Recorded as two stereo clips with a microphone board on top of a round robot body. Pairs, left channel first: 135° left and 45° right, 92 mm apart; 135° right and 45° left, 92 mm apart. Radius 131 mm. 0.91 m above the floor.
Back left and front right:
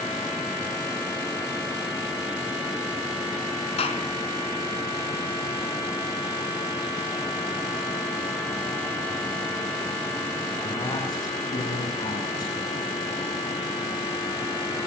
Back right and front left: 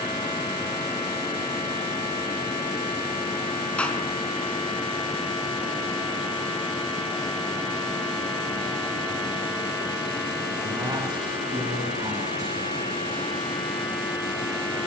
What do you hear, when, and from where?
3.8 s a gunshot: 145° left, 3.5 m
10.6 s a man speaking: 95° left, 6.5 m